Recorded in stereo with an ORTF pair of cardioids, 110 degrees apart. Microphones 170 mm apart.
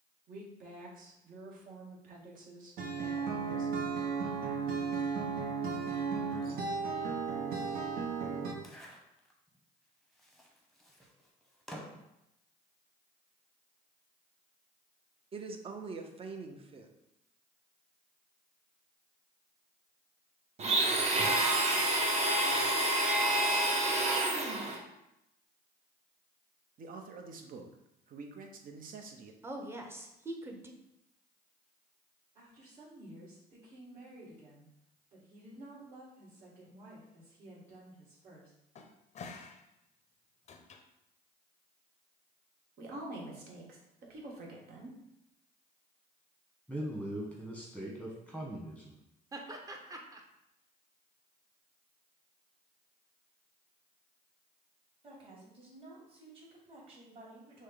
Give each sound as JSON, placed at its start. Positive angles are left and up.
{"t": 0.3, "sound": "a woman speaking", "azimuth_deg": -55, "distance_m": 1.5}
{"t": 2.8, "sound": "a guitar", "azimuth_deg": -60, "distance_m": 1.0}
{"t": 8.6, "sound": "a zipper", "azimuth_deg": 0, "distance_m": 0.9}
{"t": 15.3, "sound": "a woman speaking", "azimuth_deg": -35, "distance_m": 0.8}
{"t": 20.6, "sound": "a blender", "azimuth_deg": -40, "distance_m": 1.0}
{"t": 26.8, "sound": "a man speaking", "azimuth_deg": -55, "distance_m": 0.8}
{"t": 29.4, "sound": "a woman speaking", "azimuth_deg": -15, "distance_m": 0.9}
{"t": 32.4, "sound": "a woman speaking", "azimuth_deg": -55, "distance_m": 2.5}
{"t": 38.8, "sound": "a cupboard door", "azimuth_deg": 45, "distance_m": 0.6}
{"t": 42.8, "sound": "a woman speaking", "azimuth_deg": -70, "distance_m": 1.5}
{"t": 46.7, "sound": "a man speaking", "azimuth_deg": -5, "distance_m": 1.1}
{"t": 49.3, "sound": "laughter", "azimuth_deg": -20, "distance_m": 0.9}
{"t": 55.0, "sound": "a woman speaking", "azimuth_deg": -35, "distance_m": 2.0}